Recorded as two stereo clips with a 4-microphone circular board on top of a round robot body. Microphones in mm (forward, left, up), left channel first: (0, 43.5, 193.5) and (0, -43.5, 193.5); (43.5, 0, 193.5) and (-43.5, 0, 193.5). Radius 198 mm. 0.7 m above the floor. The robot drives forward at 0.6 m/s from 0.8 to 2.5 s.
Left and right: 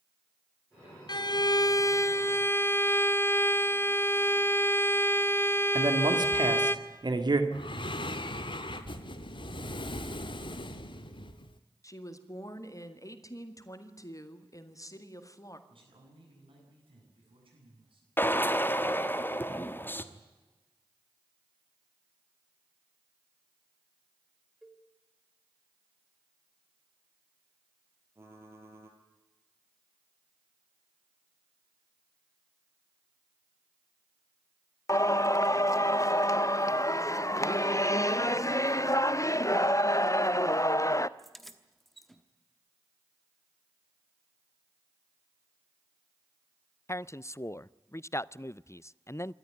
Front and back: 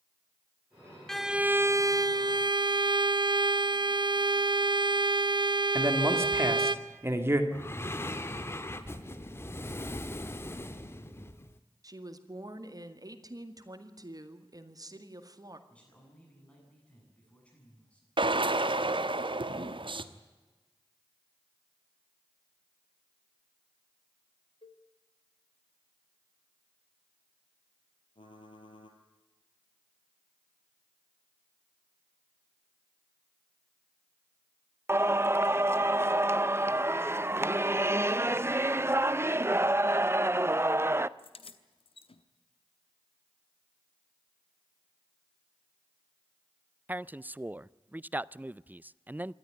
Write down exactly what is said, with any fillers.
And then months passed, and a year. She was born in eighteen twenty-two in the city of Florence. Harrington swore, reached out to move a piece, and then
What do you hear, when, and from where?
1.1 s a violin: 85° left, 0.6 m; by 6.8 s 155° left, 1.0 m
5.8 s a man speaking: 120° right, 2.5 m
7.5 s breathing: 60° left, 0.6 m
11.8 s a woman speaking: 135° left, 2 m
15.7 s a man speaking: 80° right, 8.5 m
18.2 s a drill: 155° left, 1.2 m
24.6 s a cowbell: straight ahead, 3.5 m
28.1 s typing on a keyboard: 25° right, 3 m
34.9 s singing: 125° left, 0.7 m
41.2 s keys jangling: straight ahead, 1.1 m
46.9 s a man speaking: 120° left, 0.6 m